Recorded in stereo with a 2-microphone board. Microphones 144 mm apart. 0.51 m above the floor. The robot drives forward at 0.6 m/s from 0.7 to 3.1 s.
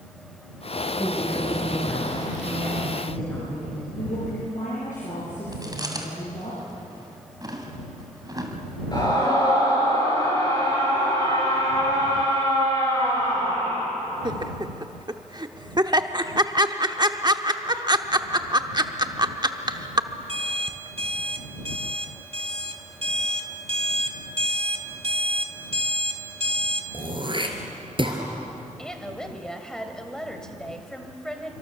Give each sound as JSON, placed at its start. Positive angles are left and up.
{"t": 1.0, "sound": "a woman speaking", "side_deg": 20, "distance_m": 8.5}
{"t": 4.0, "sound": "a woman speaking", "side_deg": 65, "distance_m": 7.0}
{"t": 5.5, "sound": "chewing", "side_deg": -30, "distance_m": 2.5}
{"t": 8.9, "sound": "a scream", "side_deg": 30, "distance_m": 10.0}
{"t": 14.2, "sound": "laughter", "side_deg": -30, "distance_m": 1.0}
{"t": 20.3, "sound": "an alarm clock", "side_deg": -45, "distance_m": 1.5}
{"t": 26.9, "sound": "throat clearing", "side_deg": -35, "distance_m": 2.5}
{"t": 28.8, "sound": "a woman speaking", "side_deg": 5, "distance_m": 2.5}